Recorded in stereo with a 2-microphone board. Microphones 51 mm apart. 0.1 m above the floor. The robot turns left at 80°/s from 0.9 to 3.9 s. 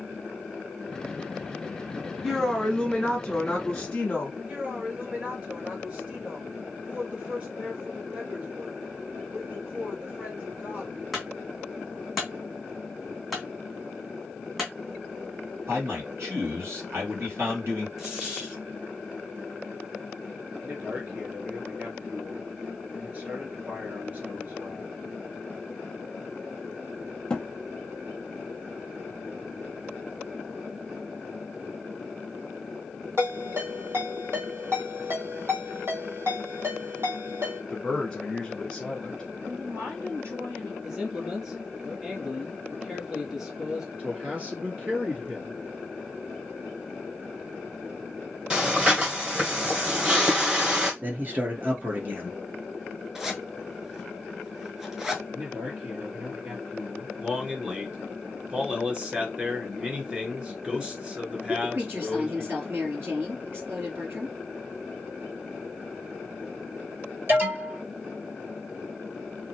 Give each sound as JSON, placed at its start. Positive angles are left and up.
{"t": 2.2, "sound": "a woman speaking", "side_deg": 0, "distance_m": 1.1}
{"t": 4.5, "sound": "a woman speaking", "side_deg": -30, "distance_m": 2.0}
{"t": 11.1, "sound": "a clunk", "side_deg": -5, "distance_m": 1.6}
{"t": 15.7, "sound": "a man speaking", "side_deg": -55, "distance_m": 3.0}
{"t": 18.0, "sound": "a dropped coin", "side_deg": -15, "distance_m": 1.8}
{"t": 20.6, "sound": "a man speaking", "side_deg": -35, "distance_m": 1.9}
{"t": 27.3, "sound": "a thud", "side_deg": 10, "distance_m": 0.7}
{"t": 33.2, "sound": "a ringtone", "side_deg": -60, "distance_m": 1.8}
{"t": 37.7, "sound": "a man speaking", "side_deg": 15, "distance_m": 1.1}
{"t": 39.5, "sound": "a woman speaking", "side_deg": -55, "distance_m": 3.0}
{"t": 40.8, "sound": "a man speaking", "side_deg": -5, "distance_m": 2.0}
{"t": 44.0, "sound": "a man speaking", "side_deg": -35, "distance_m": 2.0}
{"t": 48.5, "sound": "breathing", "side_deg": -25, "distance_m": 2.0}
{"t": 51.0, "sound": "a man speaking", "side_deg": -40, "distance_m": 1.4}
{"t": 53.1, "sound": "a zipper", "side_deg": -10, "distance_m": 0.7}
{"t": 55.3, "sound": "a man speaking", "side_deg": -35, "distance_m": 2.5}
{"t": 57.2, "sound": "a man speaking", "side_deg": -20, "distance_m": 1.1}
{"t": 61.5, "sound": "a woman speaking", "side_deg": -50, "distance_m": 2.5}
{"t": 67.3, "sound": "an alarm", "side_deg": -45, "distance_m": 2.5}